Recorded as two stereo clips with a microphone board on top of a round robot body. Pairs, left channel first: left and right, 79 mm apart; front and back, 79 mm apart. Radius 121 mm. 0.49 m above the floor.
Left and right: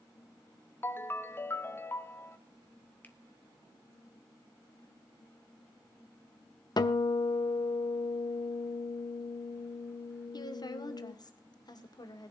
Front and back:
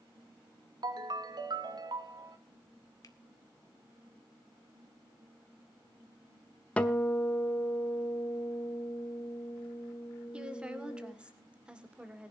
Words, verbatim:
He was very well dressed, as the porter had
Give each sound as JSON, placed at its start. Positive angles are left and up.
{"t": 0.8, "sound": "a ringtone", "azimuth_deg": 150, "distance_m": 1.1}
{"t": 3.0, "sound": "a finger snap", "azimuth_deg": 25, "distance_m": 2.0}
{"t": 6.8, "sound": "a guitar", "azimuth_deg": 70, "distance_m": 1.3}
{"t": 10.3, "sound": "a woman speaking", "azimuth_deg": 100, "distance_m": 2.5}